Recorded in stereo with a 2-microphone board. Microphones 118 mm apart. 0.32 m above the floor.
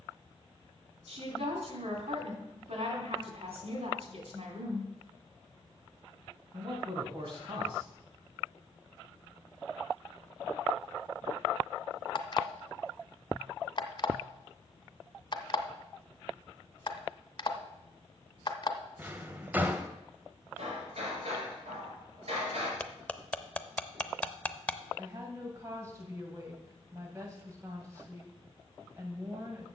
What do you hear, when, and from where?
1.1 s a woman speaking: 65° right (ahead or behind), 3 m
6.5 s a man speaking: 45° right (ahead or behind), 2.5 m
12.2 s an alarm clock: 45° left (ahead or behind), 0.9 m
19.0 s a drawer: 15° right (ahead or behind), 0.8 m
20.6 s hammering: 70° right (ahead or behind), 4.5 m
22.8 s cutlery clinking: 15° left (ahead or behind), 0.5 m
25.0 s a woman speaking: 25° right (ahead or behind), 2 m